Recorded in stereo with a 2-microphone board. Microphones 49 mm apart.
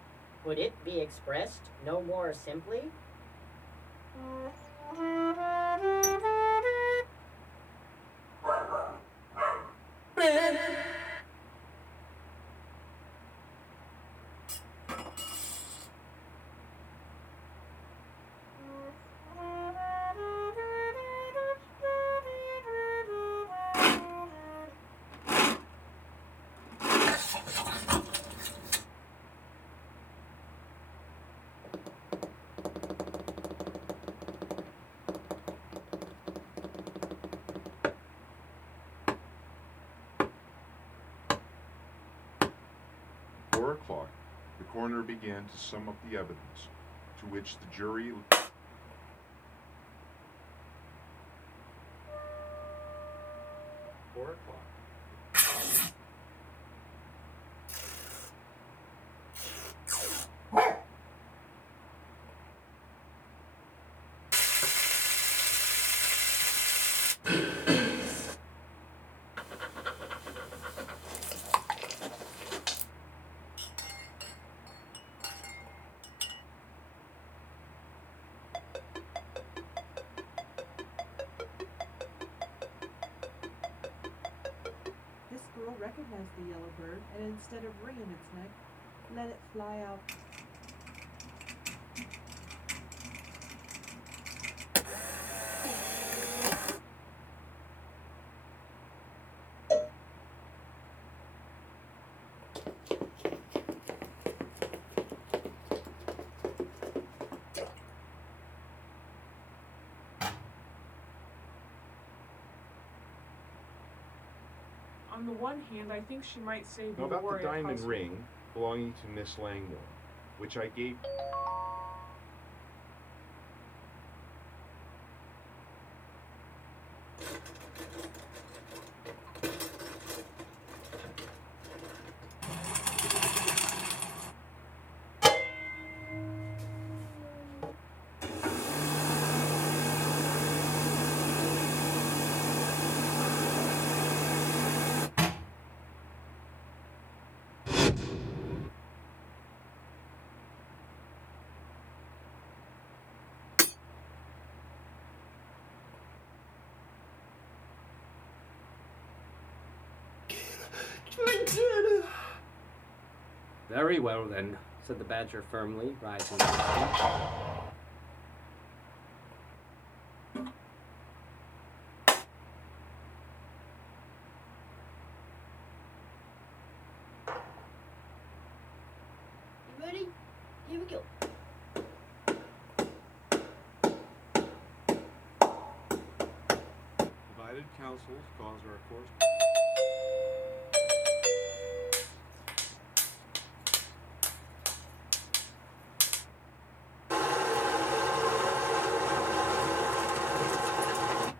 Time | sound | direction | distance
0.4 | a man speaking | 45° left (ahead or behind) | 1.6 m
4.2 | a flute | 15° right (ahead or behind) | 0.6 m
6.0 | a squeak | 10° left (ahead or behind) | 0.9 m
8.4 | a shout | 40° right (ahead or behind) | 1.1 m
10.2 | singing | centre (ahead or behind) | 1.7 m
14.5 | a clunk | 15° right (ahead or behind) | 1.5 m
18.6 | a flute | 35° right (ahead or behind) | 1.8 m
23.7 | a rattle | 60° left (ahead or behind) | 0.9 m
27.0 | chewing | 55° right (ahead or behind) | 1.7 m
31.6 | tapping | 20° right (ahead or behind) | 0.5 m
37.8 | chopping | 30° left (ahead or behind) | 0.8 m
43.4 | a man speaking | 30° left (ahead or behind) | 1.1 m
48.3 | breaking glass | 45° right (ahead or behind) | 0.6 m
52.1 | a flute | 60° left (ahead or behind) | 1.0 m
54.0 | a man speaking | 30° left (ahead or behind) | 1.4 m
55.3 | tearing paper | 40° right (ahead or behind) | 0.8 m
57.7 | tape being pulled | 45° left (ahead or behind) | 1.8 m
60.5 | a dog barking | 35° right (ahead or behind) | 0.8 m
64.3 | frying | 65° right (ahead or behind) | 1.5 m
67.2 | throat clearing | 40° right (ahead or behind) | 2 m
69.4 | breathing | 10° right (ahead or behind) | 0.6 m
73.6 | a clink | 45° right (ahead or behind) | 1.0 m
78.5 | a ringtone | 10° right (ahead or behind) | 1.0 m
85.3 | a woman speaking | 30° left (ahead or behind) | 1.0 m
90.1 | typing on a keyboard | 15° right (ahead or behind) | 1.8 m
94.8 | a camera shutter | 40° right (ahead or behind) | 0.7 m
99.7 | a cowbell | 60° left (ahead or behind) | 1.0 m
102.5 | running footsteps | 15° right (ahead or behind) | 1.0 m
107.5 | a splash | 70° left (ahead or behind) | 1.1 m
110.2 | knocking | 25° right (ahead or behind) | 2 m
115.1 | a woman speaking | 60° right (ahead or behind) | 2.0 m
117.0 | a man speaking | 30° right (ahead or behind) | 0.9 m
121.0 | a ringtone | 30° left (ahead or behind) | 0.8 m
127.2 | a drawer | 30° right (ahead or behind) | 1.9 m
132.4 | a bird | 20° left (ahead or behind) | 1.1 m
135.2 | a bell | centre (ahead or behind) | 0.6 m
138.2 | a hair dryer | 75° left (ahead or behind) | 1.3 m
145.2 | knocking | 50° right (ahead or behind) | 1.9 m
147.7 | a whoosh | centre (ahead or behind) | 1.1 m
153.6 | breaking glass | 70° right (ahead or behind) | 1.4 m
160.3 | a sneeze | 25° left (ahead or behind) | 0.8 m
163.7 | a man speaking | 35° right (ahead or behind) | 0.9 m
166.2 | an explosion | 25° right (ahead or behind) | 1.9 m
170.3 | a toilet flushing | 55° left (ahead or behind) | 0.9 m
172.1 | breaking glass | 55° left (ahead or behind) | 0.8 m
177.3 | a gunshot | 55° right (ahead or behind) | 0.8 m
179.7 | a child speaking | 25° right (ahead or behind) | 1.6 m
181.2 | a clap | 55° right (ahead or behind) | 1.7 m
187.3 | a man speaking | centre (ahead or behind) | 0.8 m
189.2 | a doorbell | 35° right (ahead or behind) | 1.6 m
191.9 | a pop | 45° right (ahead or behind) | 0.8 m
197.1 | crushing | 50° right (ahead or behind) | 1.6 m